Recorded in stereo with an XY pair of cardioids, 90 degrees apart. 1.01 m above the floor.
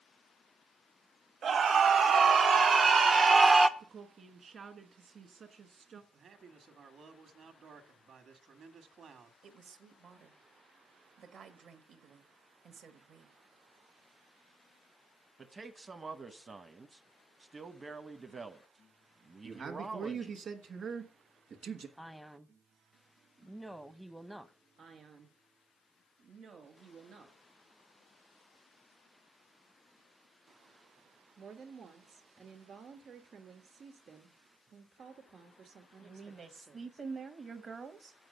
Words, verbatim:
The Colchians shouted to see such a stone. The happiness of our love was now darkened by this tremendous cloud. It was sweet water. The guide drank eagerly, and so did we. But take some other science, still barely developed. You have before you, he said to her, the two... Ion. No, he will not. Ion. No, he will not. More than once, an involuntary trembling seized them when called upon for some unexpected. You mean they sleep in there, your girls?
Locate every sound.
1.4 s a scream: 70° right, 1.6 m; by 3.7 s 30° right, 0.5 m
3.8 s a woman speaking: 55° right, 1.3 m
6.1 s a man speaking: 65° right, 1.6 m
9.4 s a woman speaking: 70° right, 1.2 m
15.4 s a man speaking: 35° right, 0.8 m
19.4 s a man speaking: 55° right, 1.4 m
22.0 s a man speaking: 5° right, 0.6 m
24.8 s a man speaking: 60° right, 1.9 m
31.4 s a woman speaking: 60° right, 1.7 m
36.0 s a woman speaking: 45° right, 0.8 m